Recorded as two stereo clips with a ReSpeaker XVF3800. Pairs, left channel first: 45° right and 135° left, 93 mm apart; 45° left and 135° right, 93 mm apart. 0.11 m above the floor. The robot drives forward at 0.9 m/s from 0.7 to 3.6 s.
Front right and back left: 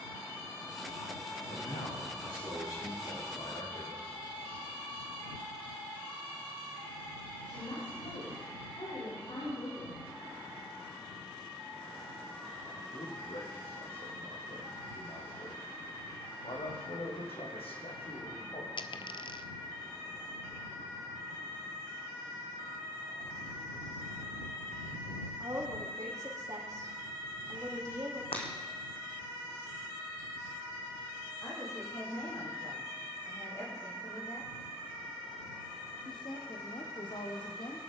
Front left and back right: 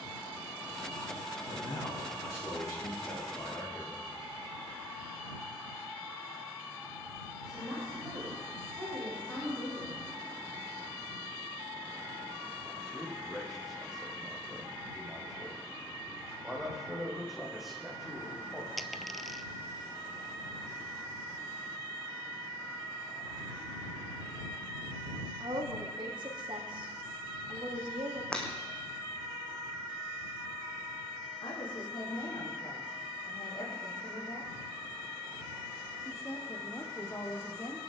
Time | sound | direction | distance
1.5 | a man speaking | 10° right | 9 m
7.5 | a woman speaking | 55° right | 8.5 m
12.9 | a man speaking | 45° right | 5.5 m
18.8 | a dropped coin | 45° right | 0.8 m
25.4 | a woman speaking | 170° right | 4.5 m
28.3 | breaking glass | 35° right | 2.5 m
31.4 | a woman speaking | 10° left | 7.5 m
36.0 | a woman speaking | 15° right | 3 m